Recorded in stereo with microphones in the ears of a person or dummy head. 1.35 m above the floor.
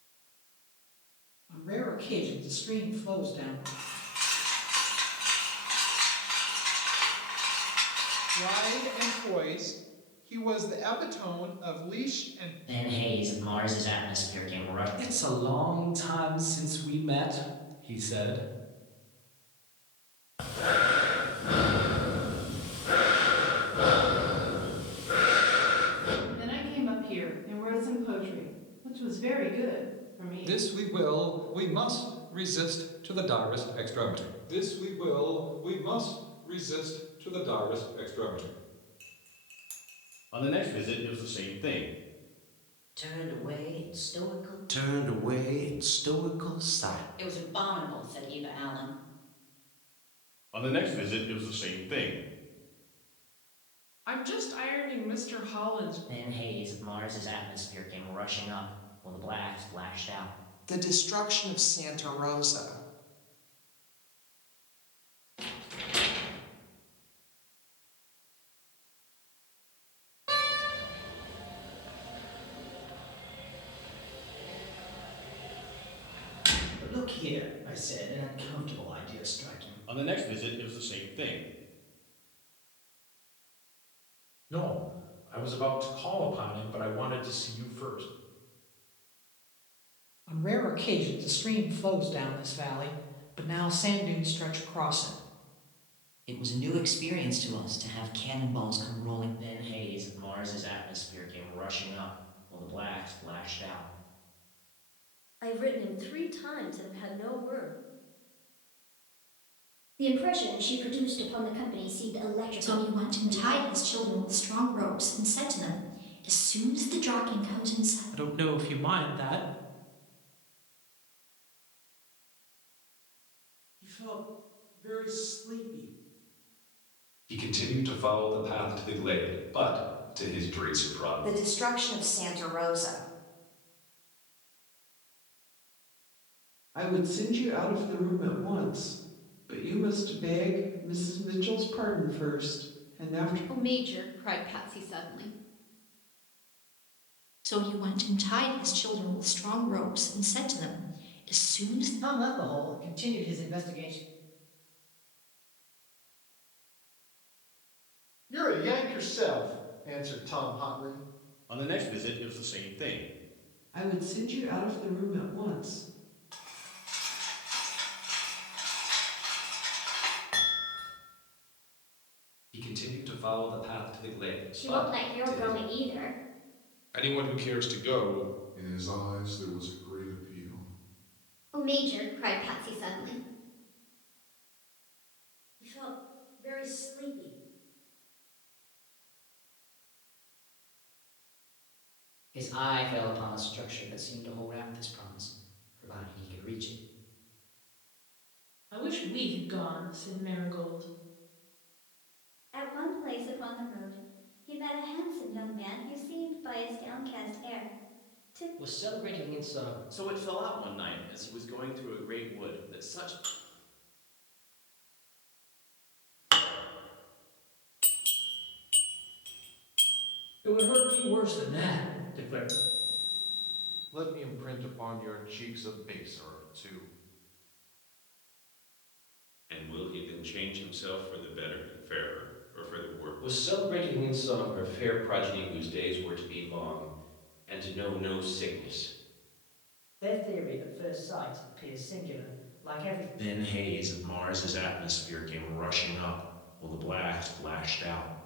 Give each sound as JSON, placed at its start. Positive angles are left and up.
{"t": 1.5, "sound": "a man speaking", "side_deg": 70, "distance_m": 2.0}
{"t": 3.6, "sound": "a dropped coin", "side_deg": 0, "distance_m": 1.1}
{"t": 8.3, "sound": "a woman speaking", "side_deg": -70, "distance_m": 0.6}
{"t": 12.7, "sound": "a man speaking", "side_deg": 25, "distance_m": 2.0}
{"t": 15.0, "sound": "a man speaking", "side_deg": -55, "distance_m": 0.8}
{"t": 20.4, "sound": "breathing", "side_deg": 35, "distance_m": 0.6}
{"t": 26.2, "sound": "a woman speaking", "side_deg": -40, "distance_m": 1.0}
{"t": 30.4, "sound": "a man speaking", "side_deg": -60, "distance_m": 0.6}
{"t": 34.5, "sound": "a man speaking", "side_deg": 85, "distance_m": 1.8}
{"t": 39.0, "sound": "cutlery clinking", "side_deg": -25, "distance_m": 0.8}
{"t": 40.3, "sound": "a man speaking", "side_deg": 75, "distance_m": 0.5}
{"t": 43.0, "sound": "a woman speaking", "side_deg": 15, "distance_m": 1.6}
{"t": 44.7, "sound": "a woman speaking", "side_deg": -60, "distance_m": 0.5}
{"t": 47.2, "sound": "a woman speaking", "side_deg": 35, "distance_m": 1.6}
{"t": 50.5, "sound": "a man speaking", "side_deg": 5, "distance_m": 0.8}
{"t": 54.1, "sound": "a woman speaking", "side_deg": 65, "distance_m": 0.7}
{"t": 56.1, "sound": "a man speaking", "side_deg": -15, "distance_m": 0.7}
{"t": 60.7, "sound": "a woman speaking", "side_deg": 80, "distance_m": 0.7}
{"t": 65.4, "sound": "a rattle", "side_deg": -5, "distance_m": 0.6}
{"t": 70.3, "sound": "a door slam", "side_deg": -15, "distance_m": 0.5}
{"t": 76.8, "sound": "a man speaking", "side_deg": -35, "distance_m": 1.2}
{"t": 79.9, "sound": "a man speaking", "side_deg": -30, "distance_m": 0.5}
{"t": 84.5, "sound": "a man speaking", "side_deg": 10, "distance_m": 1.1}
{"t": 90.3, "sound": "a man speaking", "side_deg": 20, "distance_m": 0.8}
{"t": 96.3, "sound": "a man speaking", "side_deg": -40, "distance_m": 0.8}
{"t": 99.4, "sound": "a man speaking", "side_deg": -55, "distance_m": 1.1}
{"t": 105.4, "sound": "a woman speaking", "side_deg": 55, "distance_m": 0.7}
{"t": 110.0, "sound": "a woman speaking", "side_deg": -45, "distance_m": 0.5}
{"t": 112.6, "sound": "a woman speaking", "side_deg": -60, "distance_m": 1.0}
{"t": 118.1, "sound": "a woman speaking", "side_deg": -55, "distance_m": 0.6}
{"t": 123.8, "sound": "a woman speaking", "side_deg": -80, "distance_m": 1.6}
{"t": 127.3, "sound": "a man speaking", "side_deg": 80, "distance_m": 1.7}
{"t": 131.2, "sound": "a woman speaking", "side_deg": 5, "distance_m": 0.8}
{"t": 136.8, "sound": "a woman speaking", "side_deg": -15, "distance_m": 1.1}
{"t": 143.5, "sound": "a woman speaking", "side_deg": 25, "distance_m": 0.5}
{"t": 147.4, "sound": "a woman speaking", "side_deg": 50, "distance_m": 0.7}
{"t": 152.0, "sound": "a man speaking", "side_deg": -60, "distance_m": 1.1}
{"t": 158.3, "sound": "a man speaking", "side_deg": 20, "distance_m": 0.9}
{"t": 161.5, "sound": "a man speaking", "side_deg": -20, "distance_m": 0.5}
{"t": 163.7, "sound": "a woman speaking", "side_deg": -60, "distance_m": 1.8}
{"t": 166.3, "sound": "a dropped coin", "side_deg": 0, "distance_m": 0.8}
{"t": 170.3, "sound": "a chime", "side_deg": -5, "distance_m": 0.7}
{"t": 172.5, "sound": "a man speaking", "side_deg": 80, "distance_m": 1.4}
{"t": 174.5, "sound": "a woman speaking", "side_deg": 50, "distance_m": 1.7}
{"t": 176.9, "sound": "a man speaking", "side_deg": 45, "distance_m": 0.8}
{"t": 178.6, "sound": "a man speaking", "side_deg": -45, "distance_m": 1.0}
{"t": 181.5, "sound": "a woman speaking", "side_deg": -10, "distance_m": 1.3}
{"t": 185.6, "sound": "a woman speaking", "side_deg": 30, "distance_m": 1.9}
{"t": 192.3, "sound": "a man speaking", "side_deg": 85, "distance_m": 1.9}
{"t": 198.7, "sound": "a woman speaking", "side_deg": -55, "distance_m": 1.3}
{"t": 202.5, "sound": "a woman speaking", "side_deg": 15, "distance_m": 1.4}
{"t": 208.6, "sound": "a man speaking", "side_deg": -40, "distance_m": 0.6}
{"t": 209.9, "sound": "a man speaking", "side_deg": 15, "distance_m": 0.9}
{"t": 213.2, "sound": "dishes clattering", "side_deg": -50, "distance_m": 0.8}
{"t": 217.8, "sound": "a bell", "side_deg": 10, "distance_m": 0.7}
{"t": 220.4, "sound": "a man speaking", "side_deg": 70, "distance_m": 0.8}
{"t": 222.5, "sound": "a chime", "side_deg": 40, "distance_m": 1.8}
{"t": 223.9, "sound": "a man speaking", "side_deg": -10, "distance_m": 0.7}
{"t": 229.5, "sound": "a man speaking", "side_deg": 65, "distance_m": 1.2}
{"t": 233.2, "sound": "a man speaking", "side_deg": 40, "distance_m": 1.8}
{"t": 240.0, "sound": "a man speaking", "side_deg": 65, "distance_m": 1.6}
{"t": 243.2, "sound": "a man speaking", "side_deg": 55, "distance_m": 1.3}